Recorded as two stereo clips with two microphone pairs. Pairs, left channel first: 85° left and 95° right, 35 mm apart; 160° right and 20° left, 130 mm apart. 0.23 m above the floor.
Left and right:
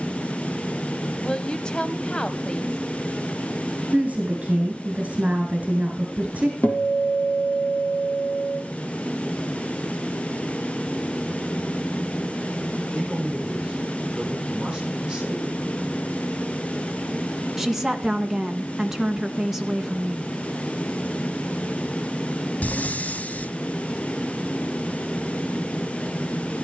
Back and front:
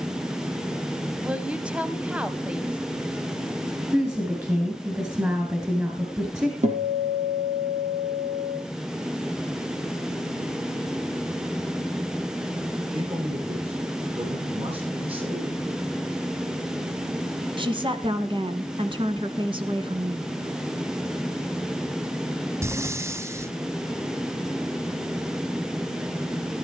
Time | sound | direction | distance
1.2 | a woman speaking | 85° left | 1.1 m
3.9 | a woman speaking | 45° right | 3.5 m
6.6 | a guitar | 45° left | 3.5 m
12.9 | a man speaking | 20° right | 9 m
17.6 | a woman speaking | 20° right | 1.9 m
22.6 | breathing | 75° left | 0.6 m